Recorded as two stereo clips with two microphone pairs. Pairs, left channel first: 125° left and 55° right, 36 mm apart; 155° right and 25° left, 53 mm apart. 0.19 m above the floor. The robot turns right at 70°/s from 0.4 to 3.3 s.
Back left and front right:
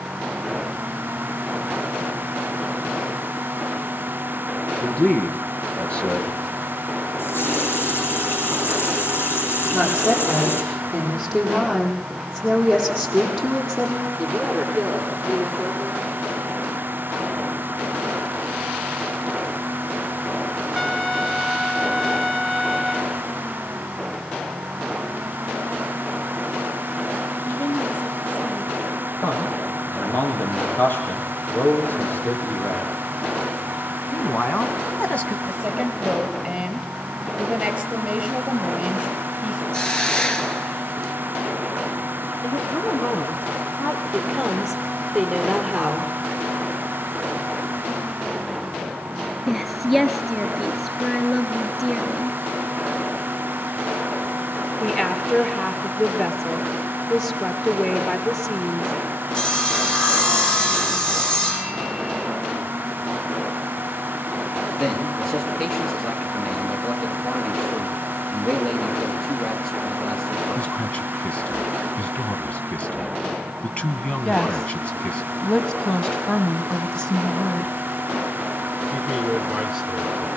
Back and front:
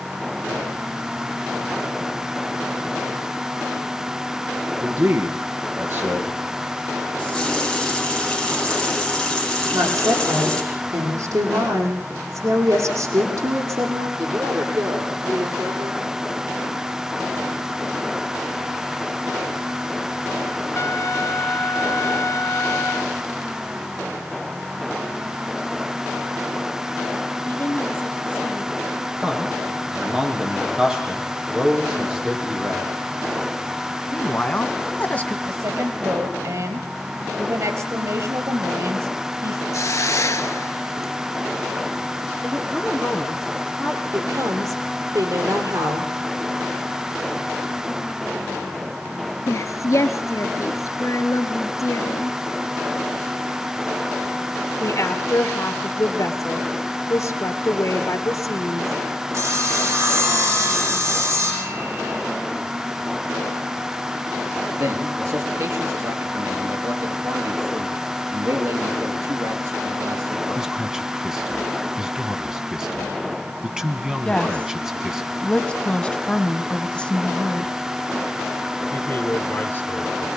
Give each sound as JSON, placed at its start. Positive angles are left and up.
{"t": 4.8, "sound": "a man speaking", "azimuth_deg": 65, "distance_m": 3.0}
{"t": 7.2, "sound": "a running tap", "azimuth_deg": 130, "distance_m": 6.0}
{"t": 9.6, "sound": "a woman speaking", "azimuth_deg": 35, "distance_m": 7.0}
{"t": 14.2, "sound": "a woman speaking", "azimuth_deg": 30, "distance_m": 5.5}
{"t": 20.8, "sound": "a trumpet", "azimuth_deg": -140, "distance_m": 0.8}
{"t": 27.4, "sound": "a woman speaking", "azimuth_deg": 155, "distance_m": 3.5}
{"t": 29.2, "sound": "a man speaking", "azimuth_deg": 95, "distance_m": 8.5}
{"t": 34.1, "sound": "a man speaking", "azimuth_deg": 160, "distance_m": 1.3}
{"t": 35.5, "sound": "a woman speaking", "azimuth_deg": 15, "distance_m": 4.0}
{"t": 39.7, "sound": "a hiss", "azimuth_deg": -165, "distance_m": 1.1}
{"t": 42.4, "sound": "a woman speaking", "azimuth_deg": 105, "distance_m": 5.5}
{"t": 44.1, "sound": "a woman speaking", "azimuth_deg": 25, "distance_m": 4.0}
{"t": 49.5, "sound": "a woman speaking", "azimuth_deg": -145, "distance_m": 3.5}
{"t": 54.8, "sound": "a woman speaking", "azimuth_deg": -160, "distance_m": 3.0}
{"t": 59.3, "sound": "sawing", "azimuth_deg": 50, "distance_m": 9.0}
{"t": 64.7, "sound": "a man speaking", "azimuth_deg": 45, "distance_m": 4.0}
{"t": 70.5, "sound": "a man speaking", "azimuth_deg": 95, "distance_m": 1.7}
{"t": 74.2, "sound": "a woman speaking", "azimuth_deg": 165, "distance_m": 1.7}
{"t": 78.9, "sound": "a man speaking", "azimuth_deg": -145, "distance_m": 1.9}